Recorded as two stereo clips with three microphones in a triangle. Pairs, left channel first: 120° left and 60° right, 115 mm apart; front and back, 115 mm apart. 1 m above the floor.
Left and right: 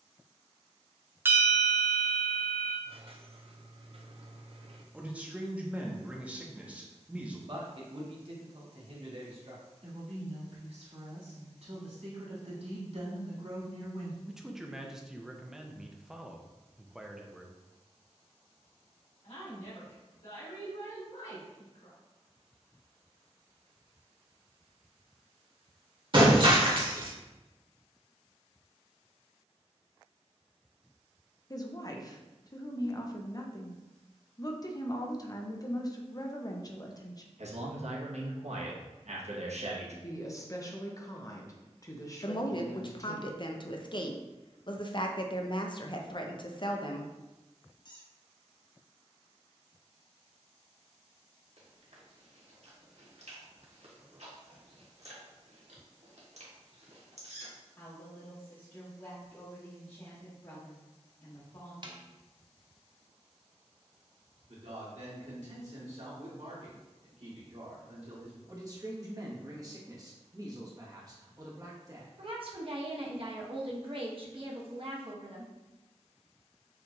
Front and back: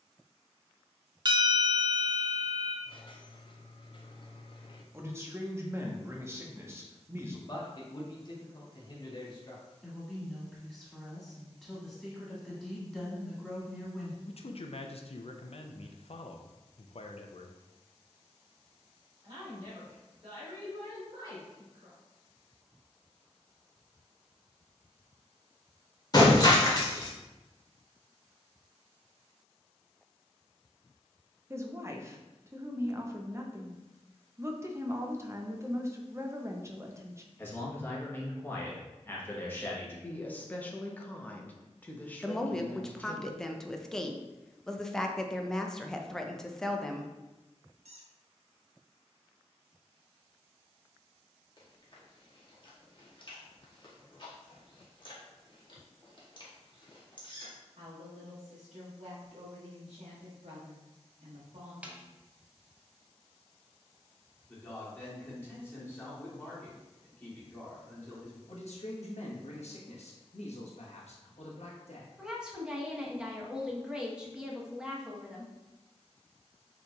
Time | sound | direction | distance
1.2 | a bell | 130° right | 0.7 m
2.9 | a squeak | 40° right | 0.5 m
4.9 | a man speaking | 130° right | 0.8 m
7.5 | a man speaking | 40° right | 1.2 m
9.8 | a woman speaking | 85° right | 1.9 m
14.2 | a man speaking | 25° left | 0.5 m
19.2 | a woman speaking | 130° left | 2 m
26.1 | breaking glass | 40° right | 0.9 m
31.5 | a woman speaking | 135° left | 0.6 m
37.4 | a man speaking | 70° right | 1.0 m
40.0 | a woman speaking | 70° left | 0.7 m
42.2 | a woman speaking | 85° left | 0.5 m
47.9 | a squeak | 170° left | 0.7 m
51.6 | chewing | 45° right | 1.1 m
57.8 | a woman speaking | 165° left | 1.3 m
61.8 | a snare drum | 105° right | 0.6 m
64.5 | a man speaking | 70° right | 1.9 m
68.5 | a man speaking | 5° right | 1.1 m
72.2 | a woman speaking | 100° right | 1.0 m